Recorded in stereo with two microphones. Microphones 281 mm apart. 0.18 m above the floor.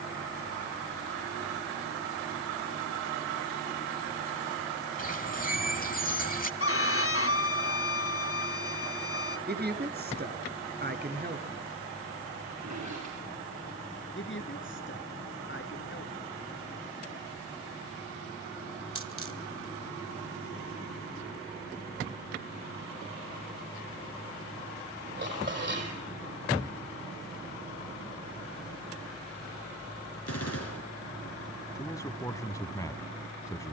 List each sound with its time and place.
5.0 s a bird: 30° left (ahead or behind), 1.0 m
6.6 s a violin: 50° left (ahead or behind), 1.2 m
9.5 s a woman speaking: 35° right (ahead or behind), 2.5 m
12.5 s a drawer: 75° right (ahead or behind), 8.5 m
14.2 s a woman speaking: 45° left (ahead or behind), 3 m
18.9 s a dropped coin: 50° right (ahead or behind), 0.9 m
25.2 s dishes clattering: 40° right (ahead or behind), 5 m
30.3 s a gunshot: 60° left (ahead or behind), 2.5 m
31.8 s a man speaking: 10° left (ahead or behind), 1.3 m